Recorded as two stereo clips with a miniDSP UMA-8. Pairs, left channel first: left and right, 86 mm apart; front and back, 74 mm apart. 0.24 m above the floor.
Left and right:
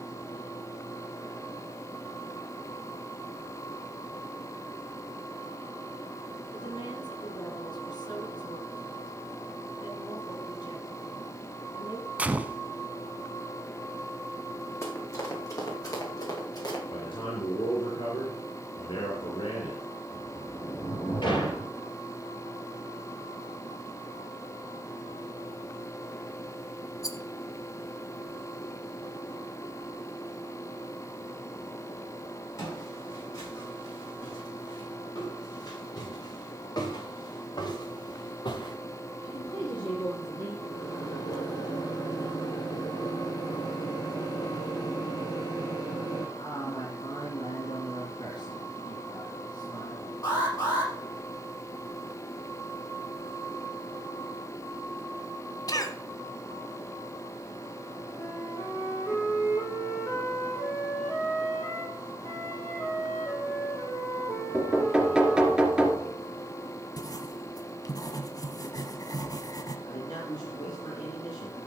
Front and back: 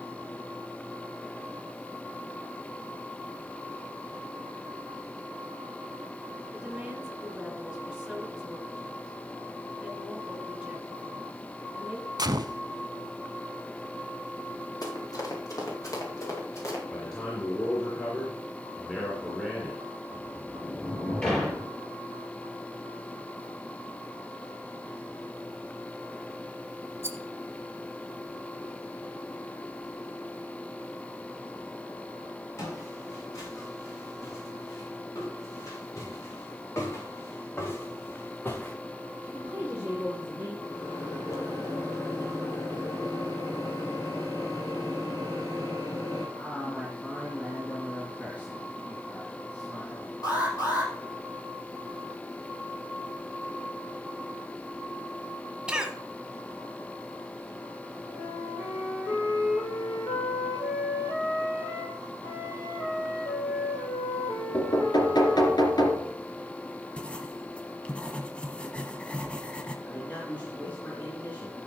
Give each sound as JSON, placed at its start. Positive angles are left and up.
{"t": 6.5, "sound": "a woman speaking", "azimuth_deg": 95, "distance_m": 3.0}
{"t": 12.2, "sound": "a gunshot", "azimuth_deg": -160, "distance_m": 0.6}
{"t": 14.8, "sound": "running footsteps", "azimuth_deg": 35, "distance_m": 5.0}
{"t": 16.9, "sound": "a man speaking", "azimuth_deg": 75, "distance_m": 4.5}
{"t": 20.1, "sound": "a sliding door", "azimuth_deg": 75, "distance_m": 4.5}
{"t": 27.0, "sound": "a rattle", "azimuth_deg": 130, "distance_m": 1.0}
{"t": 32.6, "sound": "footsteps", "azimuth_deg": 45, "distance_m": 7.5}
{"t": 39.2, "sound": "a woman speaking", "azimuth_deg": 55, "distance_m": 6.5}
{"t": 40.6, "sound": "a microwave", "azimuth_deg": 45, "distance_m": 4.0}
{"t": 46.4, "sound": "a man speaking", "azimuth_deg": 70, "distance_m": 3.0}
{"t": 50.2, "sound": "an alarm", "azimuth_deg": 40, "distance_m": 5.5}
{"t": 55.7, "sound": "a cough", "azimuth_deg": 105, "distance_m": 1.6}
{"t": 58.1, "sound": "a flute", "azimuth_deg": 25, "distance_m": 4.5}
{"t": 64.5, "sound": "knocking", "azimuth_deg": -10, "distance_m": 2.5}
{"t": 67.0, "sound": "writing", "azimuth_deg": 70, "distance_m": 1.3}
{"t": 69.8, "sound": "a man speaking", "azimuth_deg": 65, "distance_m": 4.0}